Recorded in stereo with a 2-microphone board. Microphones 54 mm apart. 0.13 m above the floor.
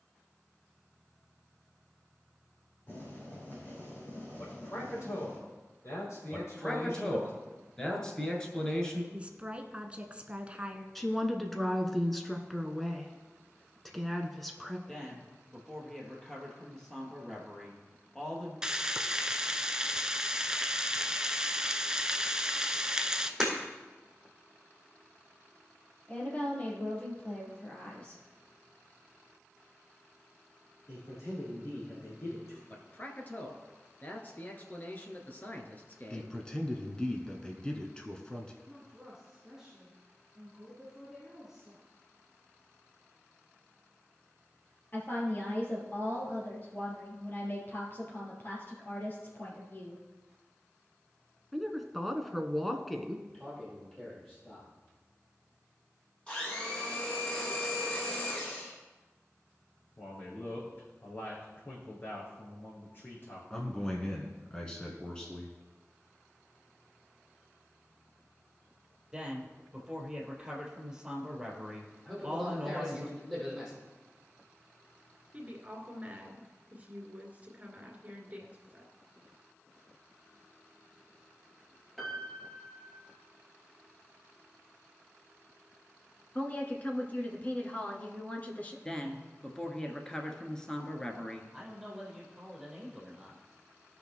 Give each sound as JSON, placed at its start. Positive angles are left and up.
{"t": 2.9, "sound": "boiling", "side_deg": 45, "distance_m": 4.5}
{"t": 4.4, "sound": "a man speaking", "side_deg": 60, "distance_m": 5.0}
{"t": 6.3, "sound": "a man speaking", "side_deg": 15, "distance_m": 2.5}
{"t": 9.1, "sound": "a woman speaking", "side_deg": -25, "distance_m": 1.1}
{"t": 10.9, "sound": "a woman speaking", "side_deg": 0, "distance_m": 1.1}
{"t": 14.9, "sound": "a woman speaking", "side_deg": 10, "distance_m": 3.0}
{"t": 18.6, "sound": "frying", "side_deg": -15, "distance_m": 0.6}
{"t": 23.4, "sound": "breaking glass", "side_deg": 0, "distance_m": 3.5}
{"t": 26.1, "sound": "a woman speaking", "side_deg": 30, "distance_m": 3.5}
{"t": 30.9, "sound": "a man speaking", "side_deg": 60, "distance_m": 5.0}
{"t": 32.7, "sound": "a man speaking", "side_deg": 35, "distance_m": 1.6}
{"t": 36.1, "sound": "a man speaking", "side_deg": 15, "distance_m": 1.1}
{"t": 38.7, "sound": "a woman speaking", "side_deg": -5, "distance_m": 4.5}
{"t": 44.9, "sound": "a woman speaking", "side_deg": 40, "distance_m": 3.0}
{"t": 51.5, "sound": "a woman speaking", "side_deg": 0, "distance_m": 1.0}
{"t": 53.3, "sound": "a man speaking", "side_deg": 15, "distance_m": 5.0}
{"t": 56.3, "sound": "a blender", "side_deg": 20, "distance_m": 4.5}
{"t": 60.0, "sound": "a man speaking", "side_deg": 40, "distance_m": 5.0}
{"t": 63.5, "sound": "a man speaking", "side_deg": 20, "distance_m": 1.6}
{"t": 69.1, "sound": "a woman speaking", "side_deg": -10, "distance_m": 3.0}
{"t": 72.0, "sound": "a man speaking", "side_deg": 5, "distance_m": 5.0}
{"t": 75.3, "sound": "a woman speaking", "side_deg": -30, "distance_m": 2.0}
{"t": 82.0, "sound": "a piano", "side_deg": 5, "distance_m": 2.5}
{"t": 86.3, "sound": "a woman speaking", "side_deg": 30, "distance_m": 1.4}
{"t": 88.8, "sound": "a woman speaking", "side_deg": 15, "distance_m": 1.5}
{"t": 91.5, "sound": "a man speaking", "side_deg": 0, "distance_m": 4.0}